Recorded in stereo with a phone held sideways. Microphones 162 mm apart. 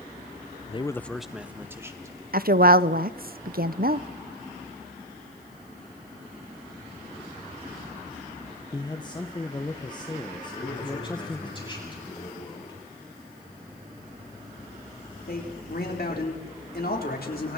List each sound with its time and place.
0.7 s a man speaking: 40° left (ahead or behind), 0.6 m; by 2.2 s 20° right (ahead or behind), 2.5 m
2.3 s a woman speaking: 65° right (ahead or behind), 0.8 m
8.7 s a man speaking: 25° left (ahead or behind), 1.4 m
10.5 s a man speaking: 30° left (ahead or behind), 8.5 m
15.3 s a man speaking: 70° left (ahead or behind), 4.5 m